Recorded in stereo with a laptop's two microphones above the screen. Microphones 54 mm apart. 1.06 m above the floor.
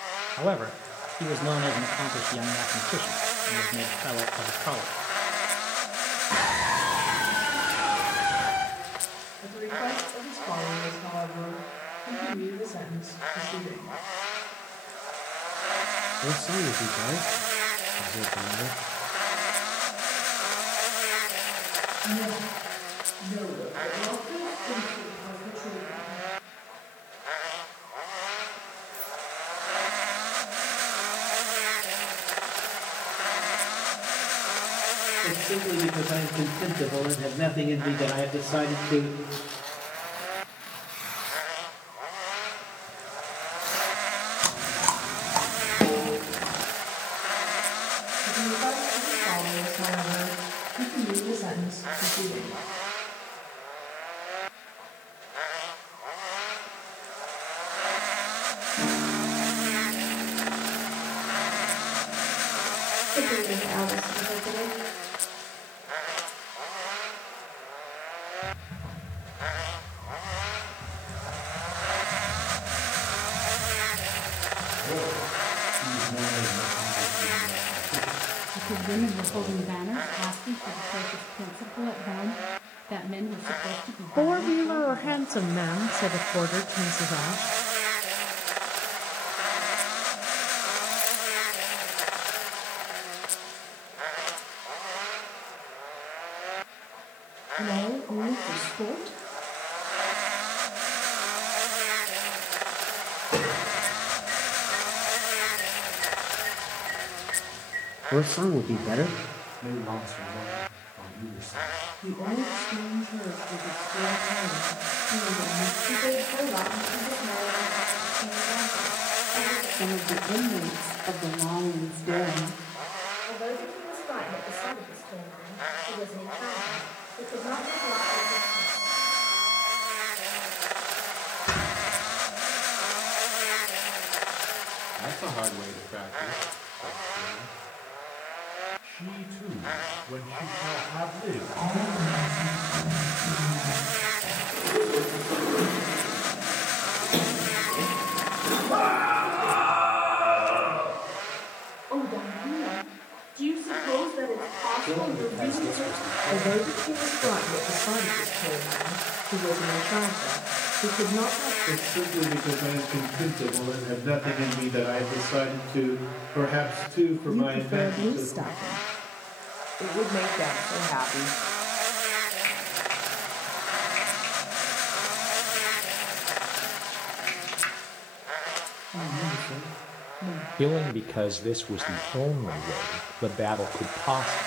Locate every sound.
0.4 s a man speaking: 35° right (ahead or behind), 1.0 m
6.3 s a scream: 40° right (ahead or behind), 7.5 m
9.4 s a woman speaking: 85° left, 4.5 m
16.2 s a man speaking: 10° right (ahead or behind), 0.6 m
22.0 s a woman speaking: 40° right (ahead or behind), 7 m
28.9 s keys jangling: 50° left (ahead or behind), 2.5 m
35.2 s a man speaking: 10° left (ahead or behind), 3.5 m
39.3 s tearing paper: 20° left (ahead or behind), 1.6 m
44.4 s chewing: 40° right (ahead or behind), 0.9 m
45.8 s a snare drum: 20° left (ahead or behind), 1.1 m
48.2 s a woman speaking: 85° right, 6.5 m
51.9 s a squeak: 60° right (ahead or behind), 9 m
58.8 s a guitar: 25° right (ahead or behind), 7 m
63.1 s a woman speaking: 35° right (ahead or behind), 3.5 m
68.4 s typing on a keyboard: 70° right (ahead or behind), 6.5 m
74.8 s a man speaking: 80° right, 7.5 m
78.5 s a woman speaking: 25° right (ahead or behind), 1.0 m
84.2 s a woman speaking: 50° left (ahead or behind), 0.7 m
90.9 s a dropped coin: 20° left (ahead or behind), 0.6 m
97.6 s a woman speaking: 15° left (ahead or behind), 1.9 m
103.3 s an alarm: 80° right, 7 m
108.1 s a man speaking: 20° right (ahead or behind), 0.6 m
109.6 s a man speaking: 70° right (ahead or behind), 2.5 m
112.0 s a woman speaking: 65° left (ahead or behind), 1.6 m
115.9 s a woman speaking: 30° right (ahead or behind), 5.5 m
119.7 s a woman speaking: 35° left (ahead or behind), 3 m
123.3 s a man speaking: 30° left (ahead or behind), 4 m
127.7 s a violin: 75° right (ahead or behind), 3.5 m
131.5 s snoring: 85° left, 4 m
135.0 s a man speaking: centre (ahead or behind), 2.5 m
138.8 s a man speaking: 40° right (ahead or behind), 4 m
141.6 s a woman speaking: 80° right, 7.5 m
144.5 s a sliding door: 60° right (ahead or behind), 6 m
148.7 s a scream: 65° right (ahead or behind), 8.5 m
151.9 s a woman speaking: 35° right (ahead or behind), 4.5 m
154.9 s a man speaking: 40° right (ahead or behind), 2 m
156.3 s a man speaking: 10° left (ahead or behind), 1.4 m
161.7 s a man speaking: 60° right (ahead or behind), 4 m
167.3 s a woman speaking: 70° right (ahead or behind), 0.7 m
169.8 s a woman speaking: 55° left (ahead or behind), 1.0 m
172.4 s frying: 65° left (ahead or behind), 2.5 m
178.9 s a man speaking: 40° right (ahead or behind), 2 m
180.6 s a man speaking: 25° right (ahead or behind), 0.6 m